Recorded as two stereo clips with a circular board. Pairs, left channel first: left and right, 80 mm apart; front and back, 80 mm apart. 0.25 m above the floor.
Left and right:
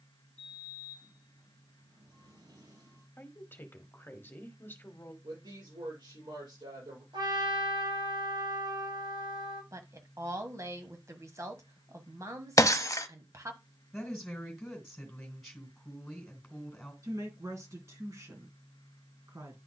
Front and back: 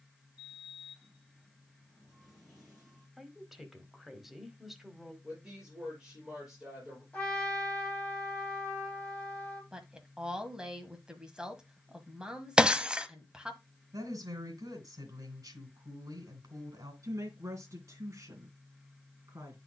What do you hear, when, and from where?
0.4 s a sliding door: 90° right, 5.5 m
3.2 s a woman speaking: 95° left, 1.3 m
5.2 s a woman speaking: 100° right, 6 m
7.1 s a trumpet: 75° right, 6.5 m
9.7 s a woman speaking: 105° right, 1.4 m
12.6 s breaking glass: 110° left, 0.6 m
13.9 s a woman speaking: 175° left, 2.5 m
17.0 s a woman speaking: 135° right, 3 m